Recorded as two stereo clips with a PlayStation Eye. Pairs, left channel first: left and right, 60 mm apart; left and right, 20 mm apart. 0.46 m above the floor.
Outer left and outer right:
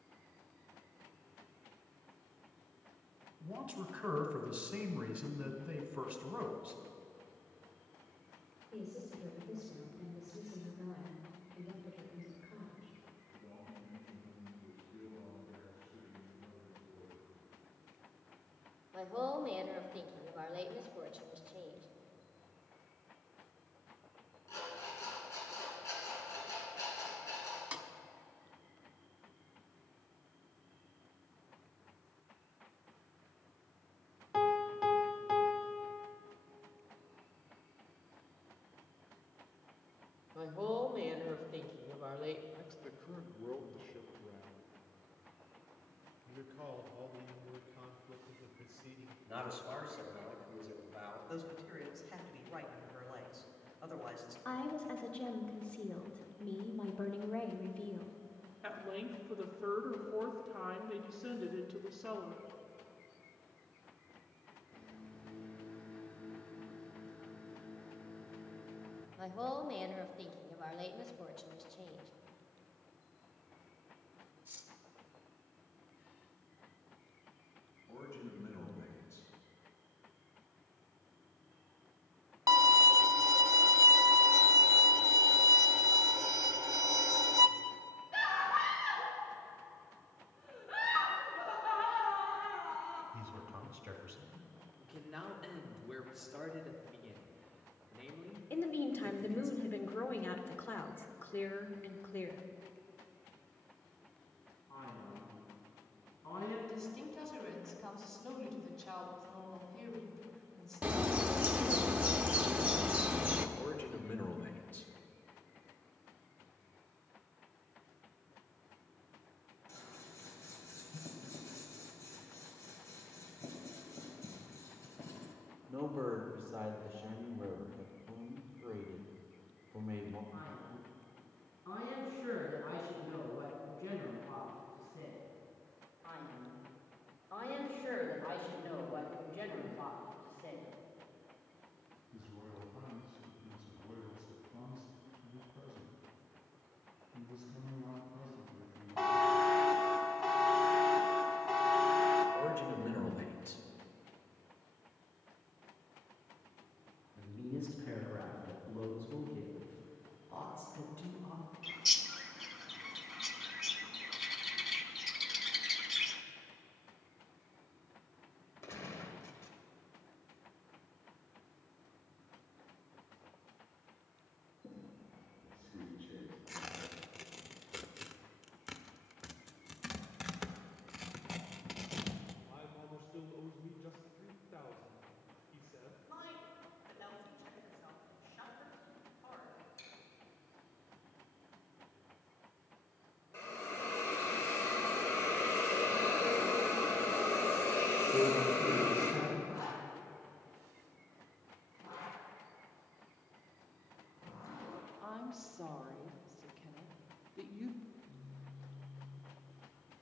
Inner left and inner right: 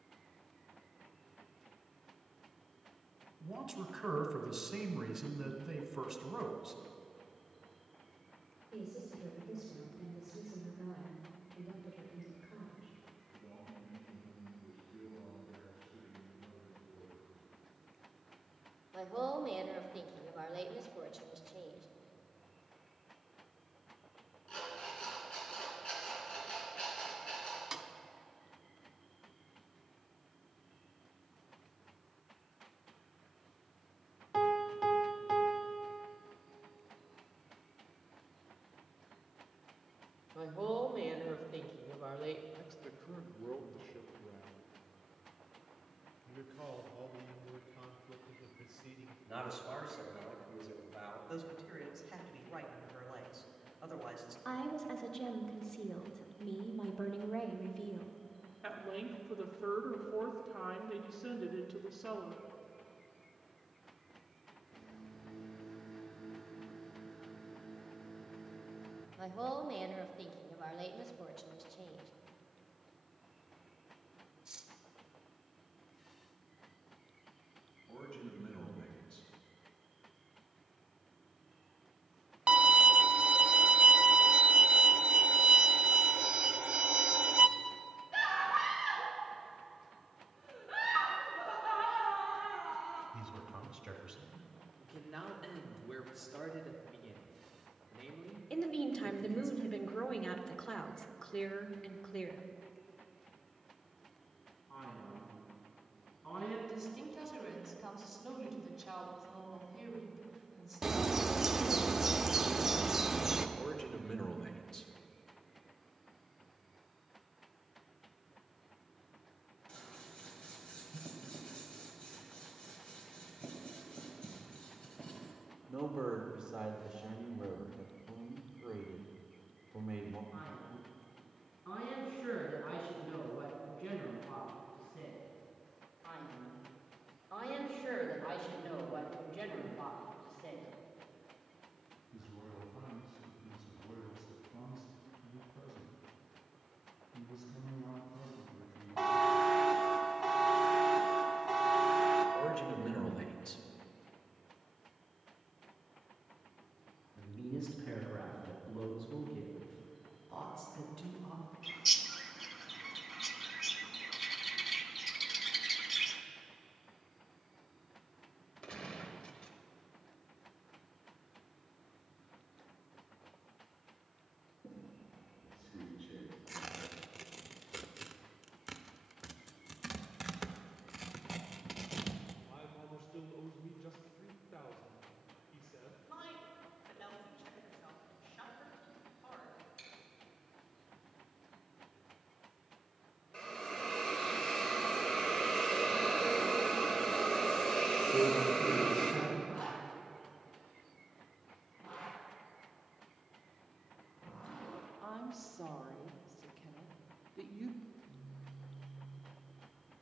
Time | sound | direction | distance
3.4 | a man speaking | 20° right (ahead or behind) | 1.6 m
8.7 | a woman speaking | 5° right (ahead or behind) | 2 m
13.3 | a man speaking | 60° left (ahead or behind) | 5 m
18.9 | a woman speaking | 20° right (ahead or behind) | 1.1 m
24.5 | an alarm clock | 60° left (ahead or behind) | 3.5 m
27.7 | a snare drum | 25° right (ahead or behind) | 0.8 m
34.3 | a piano | 5° right (ahead or behind) | 0.8 m
40.3 | a woman speaking | 10° right (ahead or behind) | 1.2 m
42.5 | a man speaking | 15° left (ahead or behind) | 0.8 m
46.2 | a man speaking | 20° right (ahead or behind) | 1.2 m
49.3 | a man speaking | 15° right (ahead or behind) | 2 m
51.3 | a man speaking | centre (ahead or behind) | 1.9 m
54.5 | a woman speaking | 25° left (ahead or behind) | 0.9 m
58.6 | a woman speaking | 10° right (ahead or behind) | 0.9 m
64.7 | a microwave | 20° left (ahead or behind) | 0.5 m
69.2 | a woman speaking | 10° left (ahead or behind) | 0.8 m
74.5 | cutlery clinking | 30° right (ahead or behind) | 0.7 m
77.9 | a man speaking | 50° left (ahead or behind) | 3 m
82.5 | a violin | 75° right (ahead or behind) | 0.5 m
88.1 | a scream | 15° left (ahead or behind) | 1.2 m
93.1 | a man speaking | 30° right (ahead or behind) | 1.2 m
94.8 | a man speaking | 5° right (ahead or behind) | 1.1 m
98.5 | a woman speaking | 40° left (ahead or behind) | 0.9 m
104.7 | a man speaking | 75° left (ahead or behind) | 4.5 m
106.7 | a woman speaking | 5° left (ahead or behind) | 2.5 m
110.8 | a bird | 20° right (ahead or behind) | 0.7 m
113.6 | a man speaking | 30° left (ahead or behind) | 1.1 m
119.7 | scissors | 60° left (ahead or behind) | 1.9 m
125.7 | a man speaking | 20° right (ahead or behind) | 1.1 m
130.3 | a man speaking | 65° left (ahead or behind) | 4.5 m
136.0 | a man speaking | 35° left (ahead or behind) | 2.5 m
142.1 | a man speaking | 15° right (ahead or behind) | 3.5 m
149.0 | a buzzer | 5° left (ahead or behind) | 1.5 m
152.3 | a man speaking | 45° left (ahead or behind) | 1.4 m
157.2 | a woman speaking | 35° left (ahead or behind) | 4 m
161.6 | a bird | 5° right (ahead or behind) | 0.7 m
168.6 | a gunshot | 55° left (ahead or behind) | 1.0 m
174.6 | a squeak | 20° left (ahead or behind) | 4.5 m
176.5 | tearing paper | 5° right (ahead or behind) | 0.5 m
182.4 | a man speaking | 35° left (ahead or behind) | 1.0 m
186.0 | a woman speaking | 55° left (ahead or behind) | 3.5 m
189.8 | chewing | 55° left (ahead or behind) | 3 m
193.3 | a hiss | 50° left (ahead or behind) | 1.9 m
198.1 | a man speaking | 55° left (ahead or behind) | 4 m
199.5 | a zipper | 80° left | 3 m
205.0 | a woman speaking | 5° right (ahead or behind) | 0.8 m
207.9 | a phone buzzing | 45° left (ahead or behind) | 2.5 m